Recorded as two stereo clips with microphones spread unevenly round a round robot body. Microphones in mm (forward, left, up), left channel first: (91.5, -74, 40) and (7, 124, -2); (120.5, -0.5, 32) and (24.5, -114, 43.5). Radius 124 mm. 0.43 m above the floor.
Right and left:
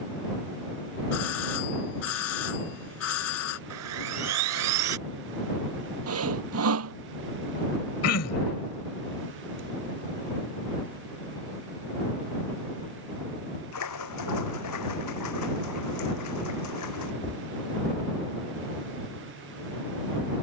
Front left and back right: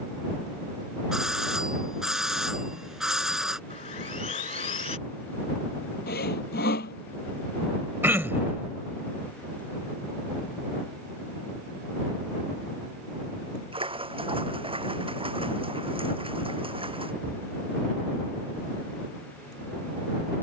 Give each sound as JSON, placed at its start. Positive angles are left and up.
{"t": 1.1, "sound": "a doorbell", "azimuth_deg": -45}
{"t": 3.7, "sound": "sawing", "azimuth_deg": 115}
{"t": 6.1, "sound": "sawing", "azimuth_deg": 95}
{"t": 8.0, "sound": "throat clearing", "azimuth_deg": -55}
{"t": 13.7, "sound": "a splash", "azimuth_deg": -75}
{"t": 17.2, "sound": "a thud", "azimuth_deg": -135}